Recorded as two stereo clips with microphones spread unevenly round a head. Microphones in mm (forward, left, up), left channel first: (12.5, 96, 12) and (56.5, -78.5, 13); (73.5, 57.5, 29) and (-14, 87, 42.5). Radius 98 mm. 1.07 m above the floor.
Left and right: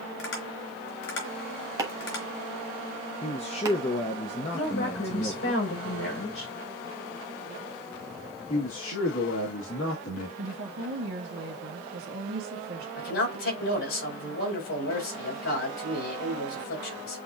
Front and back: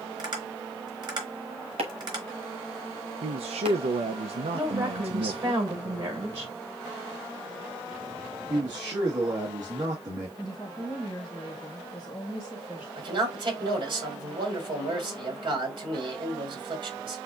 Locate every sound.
0.2 s tapping: 125° left, 4 m
1.8 s chopping: 150° right, 1.0 m
3.2 s a man speaking: 160° left, 0.6 m
4.5 s a woman speaking: 120° left, 5 m
8.5 s a man speaking: 115° left, 2 m
10.4 s a woman speaking: 100° right, 1.5 m
13.0 s a man speaking: 130° left, 3.5 m